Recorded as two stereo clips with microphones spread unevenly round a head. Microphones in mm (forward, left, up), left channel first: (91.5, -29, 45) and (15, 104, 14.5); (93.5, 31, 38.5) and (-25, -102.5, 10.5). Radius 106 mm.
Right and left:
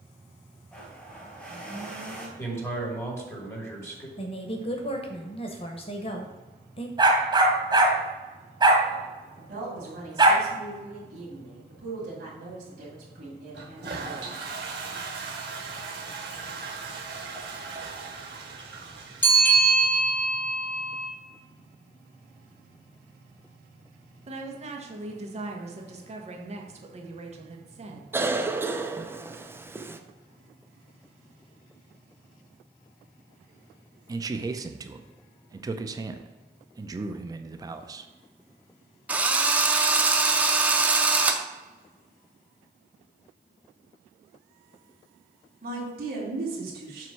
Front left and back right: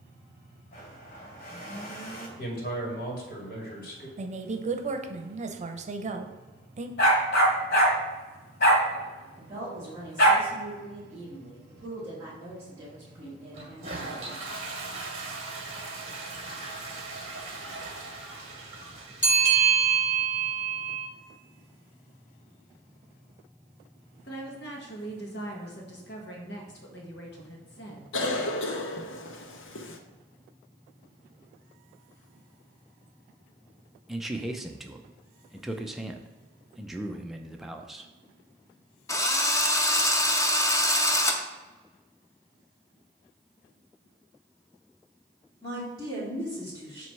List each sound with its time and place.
0.7 s a blender: 15° left, 2.5 m
2.4 s a man speaking: 10° left, 2.5 m
4.2 s a woman speaking: 115° right, 0.9 m
7.0 s a dog barking: 55° left, 1.5 m
9.4 s a woman speaking: 150° left, 2.5 m
13.5 s a toilet flushing: 165° left, 1.3 m
19.2 s a bell: 10° right, 3 m
24.3 s a woman speaking: 85° left, 1.5 m
28.1 s a cough: 45° left, 0.9 m
34.1 s a man speaking: 150° left, 0.6 m
39.1 s a drill: 25° left, 0.5 m
45.6 s a woman speaking: 125° left, 2.5 m